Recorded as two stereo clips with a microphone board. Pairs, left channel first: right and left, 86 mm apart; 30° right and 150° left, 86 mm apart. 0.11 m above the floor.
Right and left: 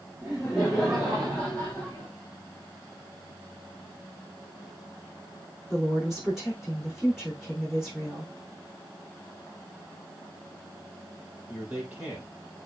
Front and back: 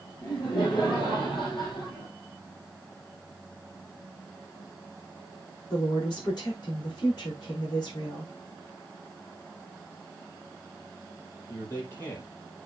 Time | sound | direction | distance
0.2 | laughter | 5° left | 4.5 m
5.7 | a woman speaking | 5° left | 6.5 m
11.5 | a man speaking | 15° left | 4 m